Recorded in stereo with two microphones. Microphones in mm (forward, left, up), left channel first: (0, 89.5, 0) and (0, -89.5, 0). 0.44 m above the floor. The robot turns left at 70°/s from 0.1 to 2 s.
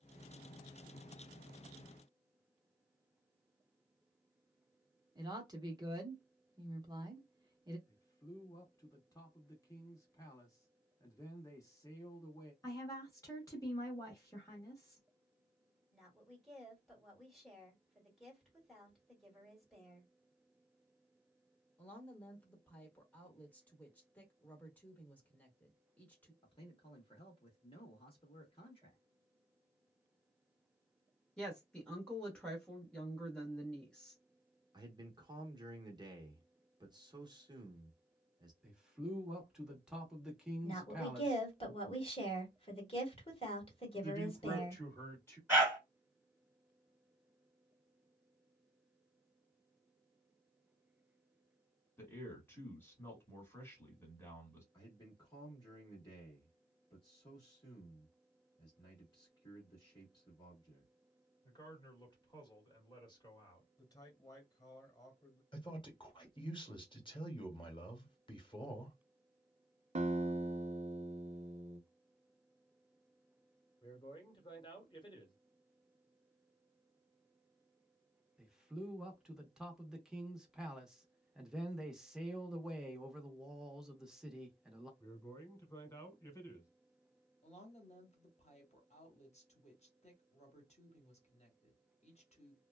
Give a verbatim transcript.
"It ought to be good," he replied. It they flew up to the top of the king's palace, and then they sailed away. "I have asked her to be my wife, your highness." "Not what we give, but what we share, for the gift without the giver is bare." Along the length of the pipe were outlets to which thick rubber tubing was connected, each to a planet calling for help with no Hospital Earth contract. Yes, the uncle a trifle younger than the niece. I had been calm during the day, but so soon as they flew up to the top of the king's Not what palace, we give, but what we share, for the gift without the giver is bare. To her to The air, too, smelt more freshly than down beside. I had been calm during the day, but so soon as night obscured the shapes of objects. The gardener looked puzzled and let us go out. The tight white collar awkwardly. I thought it quite useless to tell you of my love before. We're going to find out if it is. They flew up to the top of the king's palace, and then they sailed away over the walls of the city and along. We're going to find out if it is. Along the length of the pipe were outlets to which thick rubber tubing was connected, each tube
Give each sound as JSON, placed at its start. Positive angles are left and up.
{"t": 5.2, "sound": "a woman speaking", "side_deg": -25, "distance_m": 1.0}
{"t": 7.9, "sound": "a man speaking", "side_deg": 20, "distance_m": 0.7}
{"t": 12.6, "sound": "a woman speaking", "side_deg": 20, "distance_m": 1.0}
{"t": 15.9, "sound": "a woman speaking", "side_deg": 0, "distance_m": 1.7}
{"t": 21.8, "sound": "a woman speaking", "side_deg": 10, "distance_m": 1.3}
{"t": 26.4, "sound": "a man speaking", "side_deg": 30, "distance_m": 0.9}
{"t": 31.4, "sound": "a woman speaking", "side_deg": 5, "distance_m": 1.0}
{"t": 34.7, "sound": "a man speaking", "side_deg": -25, "distance_m": 0.9}
{"t": 38.6, "sound": "a man speaking", "side_deg": -5, "distance_m": 1.2}
{"t": 40.6, "sound": "a woman speaking", "side_deg": 30, "distance_m": 1.4}
{"t": 44.0, "sound": "a man speaking", "side_deg": 15, "distance_m": 1.6}
{"t": 45.5, "sound": "a dog barking", "side_deg": -10, "distance_m": 1.4}
{"t": 52.0, "sound": "a man speaking", "side_deg": 15, "distance_m": 1.4}
{"t": 54.7, "sound": "a man speaking", "side_deg": 20, "distance_m": 1.1}
{"t": 61.4, "sound": "a man speaking", "side_deg": 25, "distance_m": 1.4}
{"t": 63.8, "sound": "a man speaking", "side_deg": 20, "distance_m": 1.1}
{"t": 65.5, "sound": "a man speaking", "side_deg": 25, "distance_m": 1.1}
{"t": 70.0, "sound": "a guitar", "side_deg": -40, "distance_m": 0.6}
{"t": 73.8, "sound": "a man speaking", "side_deg": 25, "distance_m": 1.1}
{"t": 78.4, "sound": "a man speaking", "side_deg": -5, "distance_m": 0.8}
{"t": 85.0, "sound": "a man speaking", "side_deg": 15, "distance_m": 1.1}
{"t": 87.4, "sound": "a woman speaking", "side_deg": 40, "distance_m": 1.2}